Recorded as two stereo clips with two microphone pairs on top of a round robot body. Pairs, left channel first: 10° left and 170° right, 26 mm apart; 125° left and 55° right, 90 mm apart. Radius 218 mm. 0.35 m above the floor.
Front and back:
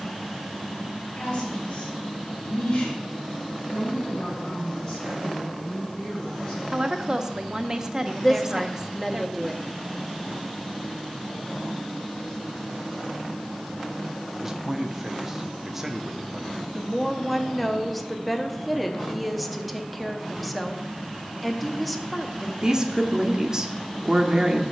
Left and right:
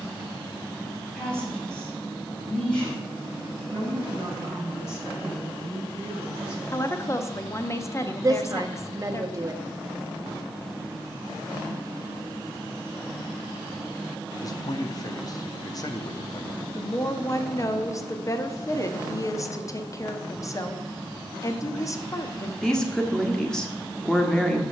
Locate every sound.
1.1 s a woman speaking: 45° left, 2 m
3.7 s a woman speaking: 65° left, 3.5 m
6.7 s a woman speaking: 170° left, 1.1 m
8.2 s a woman speaking: 85° right, 1.0 m
14.4 s a man speaking: 140° left, 1.0 m
16.8 s a woman speaking: 120° left, 1.1 m
22.6 s a woman speaking: 155° right, 1.7 m